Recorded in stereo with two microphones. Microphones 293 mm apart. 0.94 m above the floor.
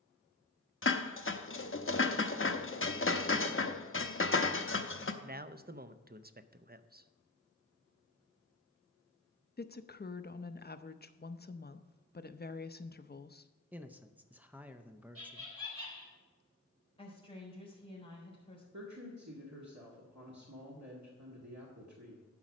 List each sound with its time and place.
0.8 s dishes clattering: 45° left (ahead or behind), 0.7 m
5.2 s a man speaking: 35° right (ahead or behind), 0.5 m
9.6 s a woman speaking: 35° left (ahead or behind), 0.6 m
13.7 s a man speaking: 5° right (ahead or behind), 0.6 m
15.2 s laughter: 50° right (ahead or behind), 3.5 m
17.0 s a woman speaking: 20° left (ahead or behind), 4 m
18.7 s a woman speaking: 65° right (ahead or behind), 1.8 m